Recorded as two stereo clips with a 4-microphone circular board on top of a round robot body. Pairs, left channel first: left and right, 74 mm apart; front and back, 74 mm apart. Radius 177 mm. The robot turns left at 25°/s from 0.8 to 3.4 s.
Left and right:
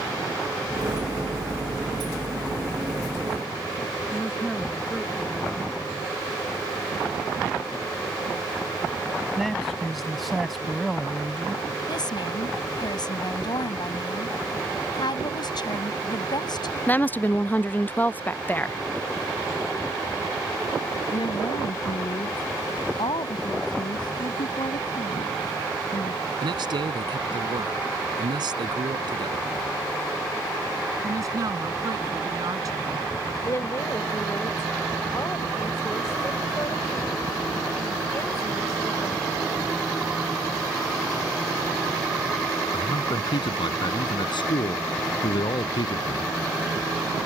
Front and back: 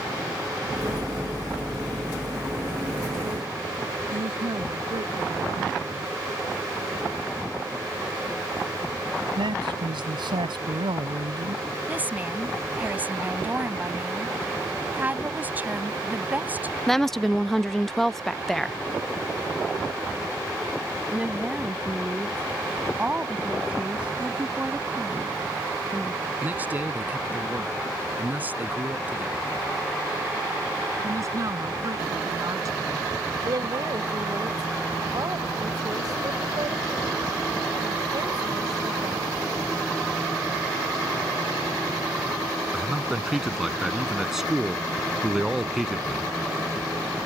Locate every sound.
4.1 s a woman speaking: straight behind
9.4 s a man speaking: straight behind
11.9 s a woman speaking: 115° left
16.9 s a woman speaking: 80° left
21.1 s a woman speaking: 105° left
26.4 s a man speaking: 110° right
31.0 s a woman speaking: 135° right
33.5 s a woman speaking: 145° left
42.7 s a man speaking: 95° left